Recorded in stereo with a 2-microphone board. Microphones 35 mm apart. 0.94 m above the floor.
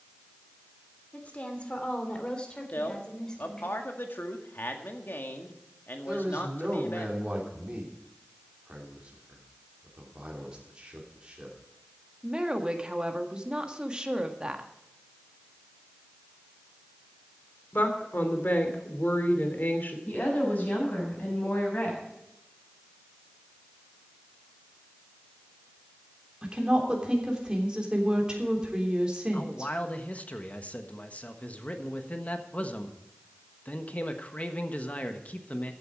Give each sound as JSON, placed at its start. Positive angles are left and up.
{"t": 1.1, "sound": "a woman speaking", "side_deg": 40, "distance_m": 2.5}
{"t": 2.7, "sound": "a man speaking", "side_deg": 70, "distance_m": 1.9}
{"t": 6.1, "sound": "a man speaking", "side_deg": -25, "distance_m": 3.0}
{"t": 12.2, "sound": "a woman speaking", "side_deg": -25, "distance_m": 1.6}
{"t": 17.7, "sound": "a woman speaking", "side_deg": 55, "distance_m": 2.5}
{"t": 20.1, "sound": "a woman speaking", "side_deg": 40, "distance_m": 6.5}
{"t": 26.4, "sound": "a woman speaking", "side_deg": -25, "distance_m": 3.0}
{"t": 29.3, "sound": "a man speaking", "side_deg": 40, "distance_m": 1.4}